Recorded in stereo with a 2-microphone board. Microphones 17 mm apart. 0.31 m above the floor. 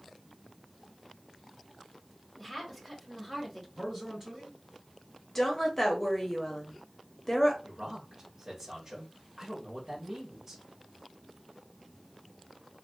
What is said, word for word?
The hat was cut from the heart of the... Horizon Tully? Don't let that worry you, Ellen. There are... Rocked, said Sancho. I don't know what that means.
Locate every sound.
2.4 s a woman speaking: 5° right (ahead or behind), 1.2 m
3.8 s a man speaking: 10° right (ahead or behind), 2.5 m
5.3 s a woman speaking: 20° left (ahead or behind), 0.9 m
7.6 s a man speaking: 20° right (ahead or behind), 1.0 m